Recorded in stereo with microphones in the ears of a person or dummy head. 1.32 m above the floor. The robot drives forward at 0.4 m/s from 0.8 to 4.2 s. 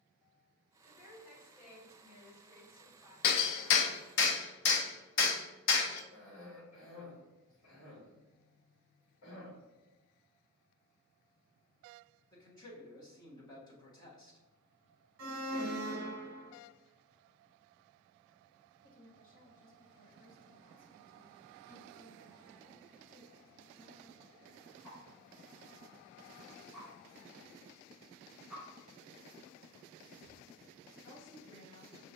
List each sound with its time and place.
0.8 s a woman speaking: 30° left (ahead or behind), 1.5 m; by 3.1 s 20° left (ahead or behind), 2.5 m
3.2 s hammering: 60° left (ahead or behind), 0.5 m
6.1 s a cough: 45° left (ahead or behind), 2 m
12.3 s a man speaking: 10° left (ahead or behind), 1.0 m
15.2 s an alarm: 75° right (ahead or behind), 0.8 m
18.8 s a woman speaking: 35° left (ahead or behind), 1.2 m
24.9 s a whoosh: 10° right (ahead or behind), 1.1 m
31.0 s a woman speaking: 65° left (ahead or behind), 1.8 m